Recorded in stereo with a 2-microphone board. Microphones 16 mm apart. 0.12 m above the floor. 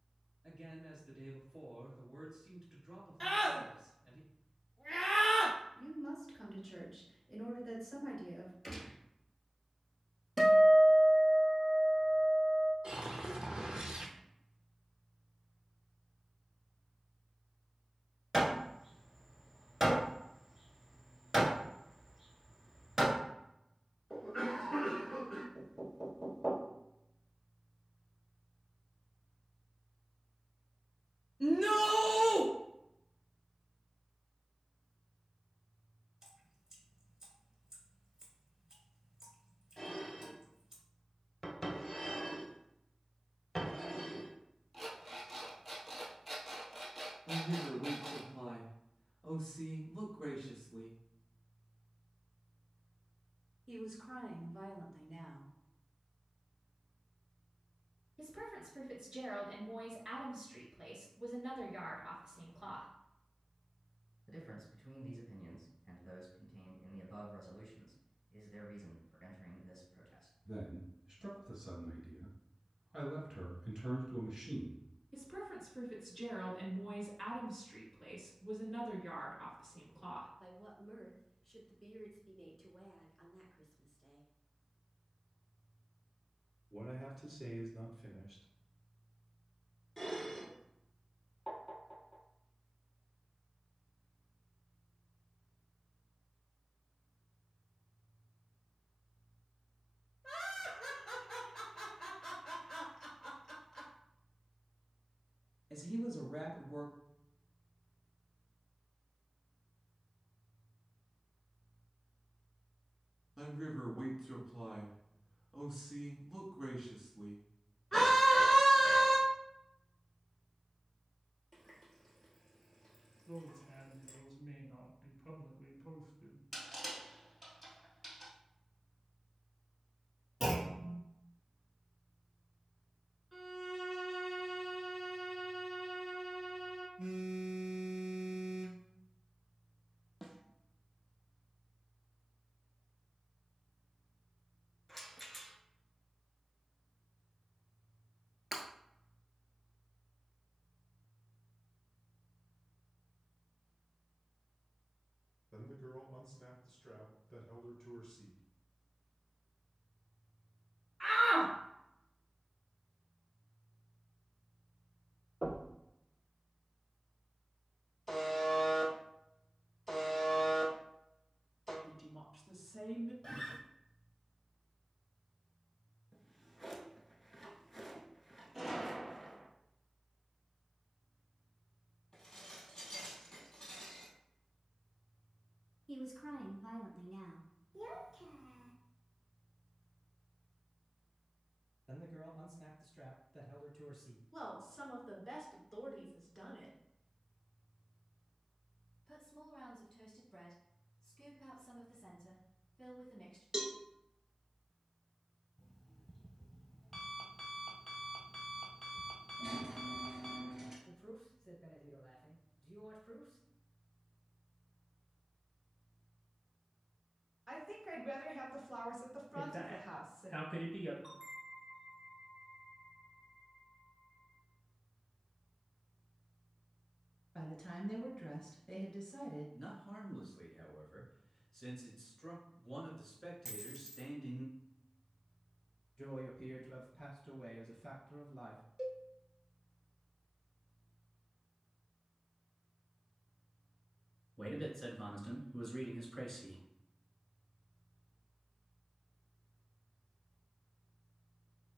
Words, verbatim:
Again, as the day before, the words seemed to drop from his lips, and he... You must come to church in order that some idea of... No! A river weeps reply, O sea, look graciously. He was crying violently now. His preference for Fitzgerald and Moy's Adams Street place was another yard off the same cloth. The difference between these opinions and those contained in the above resolutions is their reason for entering this protest. Then, struck with a sudden idea, I left her and turned to a machine. His preference for Fitzgerald and Moy's Adams Street place was another yard off the same cloth. By what mirth should the beards be made to wag on that Christmas day? What I have to say is not finished. As he was a rapid work. A river waits reply. O sea, look graciously. Those handbills may not be publicly posted. Then the girl unsnapped the strap that held her to her seat. Ah! Pretty much the same. He was crying violently now. Then the girl unsnapped the strap that held her to her seat. Well, some of the best authorities has done it. Put small rounds of toasted bread, scoop out some of the center, fill with the mixture. The proofs, said Benedito laughing. Do you want proofs? I think I'd rather have the flowers at the front of the house. How could it be a... By the time they were dressed, they had decided... Not harmlessly, however, since it struck one of the spectators standing... Joy appeared to have passed away as a factor of life. Wait a bit, said Voniston, who was reading his précis.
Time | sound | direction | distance
0.4 | a man speaking | 30° right (ahead or behind) | 1.7 m
3.2 | a scream | 10° left (ahead or behind) | 1.4 m
5.8 | a woman speaking | 5° left (ahead or behind) | 1.5 m
8.6 | a gunshot | 10° left (ahead or behind) | 1.0 m
10.4 | a guitar | centre (ahead or behind) | 1.1 m
12.8 | a whoosh | 70° right (ahead or behind) | 0.8 m
18.3 | hammering | 20° right (ahead or behind) | 1.4 m
24.1 | a cough | 10° left (ahead or behind) | 1.3 m
25.6 | knocking | 40° right (ahead or behind) | 1.3 m
31.4 | a shout | 15° right (ahead or behind) | 1.1 m
36.2 | dripping | 25° right (ahead or behind) | 1.5 m
39.8 | dishes clattering | 25° left (ahead or behind) | 1.2 m
44.7 | an alarm clock | centre (ahead or behind) | 1.2 m
47.3 | a man speaking | 10° left (ahead or behind) | 1.5 m
53.7 | a woman speaking | 20° right (ahead or behind) | 1.4 m
58.2 | a woman speaking | 35° right (ahead or behind) | 1.5 m
64.3 | a man speaking | 20° left (ahead or behind) | 1.5 m
70.5 | a man speaking | 30° right (ahead or behind) | 1.9 m
75.1 | a woman speaking | 5° right (ahead or behind) | 1.8 m
80.4 | a woman speaking | 20° left (ahead or behind) | 1.1 m
86.7 | a man speaking | centre (ahead or behind) | 1.7 m
90.0 | dishes clattering | 15° left (ahead or behind) | 0.9 m
91.5 | tapping | 5° left (ahead or behind) | 0.6 m
100.2 | laughter | 20° left (ahead or behind) | 1.9 m
105.7 | a woman speaking | 5° right (ahead or behind) | 1.1 m
113.4 | a man speaking | 15° right (ahead or behind) | 1.1 m
117.9 | a scream | 20° left (ahead or behind) | 1.1 m
121.5 | a running tap | 10° left (ahead or behind) | 1.4 m
123.3 | a woman speaking | 20° left (ahead or behind) | 1.6 m
126.5 | crushing | centre (ahead or behind) | 2.0 m
130.4 | a clunk | 15° right (ahead or behind) | 1.2 m
133.3 | a violin | centre (ahead or behind) | 0.6 m
137.0 | a phone buzzing | 65° right (ahead or behind) | 0.7 m
140.2 | a snare drum | 5° left (ahead or behind) | 0.6 m
144.9 | a rattle | 10° left (ahead or behind) | 0.5 m
148.5 | breaking glass | 15° right (ahead or behind) | 0.9 m
155.5 | a man speaking | 30° left (ahead or behind) | 1.2 m
161.0 | a shout | 10° right (ahead or behind) | 1.4 m
165.4 | knocking | 10° left (ahead or behind) | 1.6 m
168.1 | a buzzer | 5° left (ahead or behind) | 1.7 m
171.8 | a woman speaking | 5° right (ahead or behind) | 1.1 m
173.2 | a guitar | 40° left (ahead or behind) | 0.9 m
176.1 | a drawer | 5° left (ahead or behind) | 0.7 m
178.5 | a gunshot | 5° right (ahead or behind) | 1.2 m
182.1 | dishes clattering | 35° left (ahead or behind) | 1.9 m
185.9 | a woman speaking | 5° right (ahead or behind) | 1.1 m
187.7 | a child speaking | 25° right (ahead or behind) | 1.4 m
191.9 | a man speaking | 5° left (ahead or behind) | 2.0 m
194.3 | a woman speaking | 15° left (ahead or behind) | 1.3 m
199.1 | a woman speaking | 25° left (ahead or behind) | 1.9 m
203.5 | a cowbell | 35° right (ahead or behind) | 0.6 m
205.6 | an alarm clock | 20° left (ahead or behind) | 1.2 m
209.4 | a squeak | 25° right (ahead or behind) | 1.6 m
210.8 | a man speaking | 25° left (ahead or behind) | 1.4 m
217.5 | a woman speaking | centre (ahead or behind) | 1.2 m
219.3 | a man speaking | 30° left (ahead or behind) | 1.5 m
221.0 | a bell | 20° right (ahead or behind) | 1.2 m
227.3 | a woman speaking | 35° left (ahead or behind) | 1.4 m
229.5 | a man speaking | 20° left (ahead or behind) | 1.3 m
233.4 | a dropped coin | 20° right (ahead or behind) | 0.9 m
236.0 | a man speaking | 40° left (ahead or behind) | 1.4 m
238.8 | a cowbell | 25° right (ahead or behind) | 1.1 m
244.4 | a man speaking | 25° left (ahead or behind) | 1.2 m